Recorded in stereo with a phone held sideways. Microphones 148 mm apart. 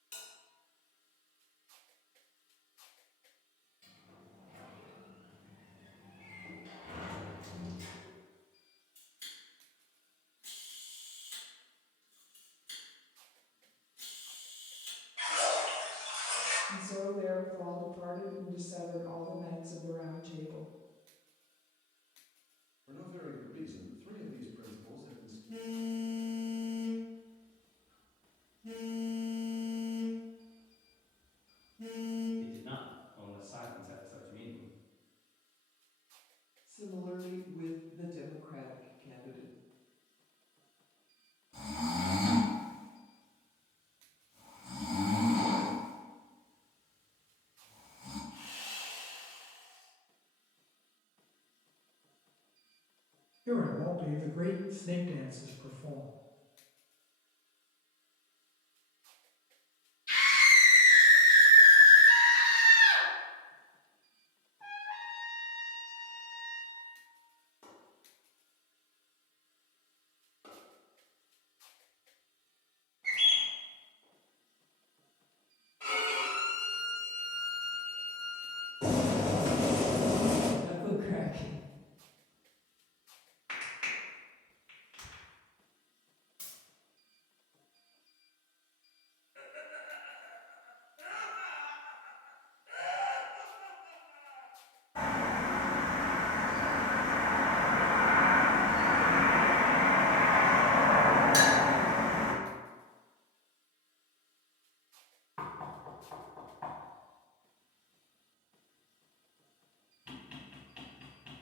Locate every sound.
0.1 s a bell: 55° left (ahead or behind), 0.9 m
3.8 s a sliding door: 60° right (ahead or behind), 0.6 m
8.9 s a camera shutter: 15° left (ahead or behind), 2.0 m
15.2 s a splash: 45° right (ahead or behind), 1.0 m
16.7 s a woman speaking: 30° right (ahead or behind), 0.9 m
22.9 s a man speaking: 50° right (ahead or behind), 0.6 m
25.5 s a phone buzzing: 20° right (ahead or behind), 1.4 m
32.4 s a man speaking: 70° left (ahead or behind), 1.2 m
36.7 s a woman speaking: 75° left (ahead or behind), 0.7 m
41.5 s snoring: 45° left (ahead or behind), 2.0 m
48.3 s sawing: 15° right (ahead or behind), 0.9 m
53.5 s a man speaking: 85° right, 0.6 m
60.1 s a scream: 65° left (ahead or behind), 1.3 m
64.6 s a trumpet: centre (ahead or behind), 1.7 m
67.6 s chopping: 10° left (ahead or behind), 1.4 m
73.0 s a bird: 5° right (ahead or behind), 1.8 m
75.8 s a violin: 10° left (ahead or behind), 1.8 m
78.8 s boiling: 30° left (ahead or behind), 1.9 m
80.6 s a crack: 5° right (ahead or behind), 1.6 m
86.4 s a dropped coin: 10° right (ahead or behind), 0.8 m
89.3 s laughter: 85° left, 1.1 m
95.0 s a bird: 35° left (ahead or behind), 0.8 m
101.3 s a clink: 25° right (ahead or behind), 0.5 m
105.4 s knocking: 10° right (ahead or behind), 0.7 m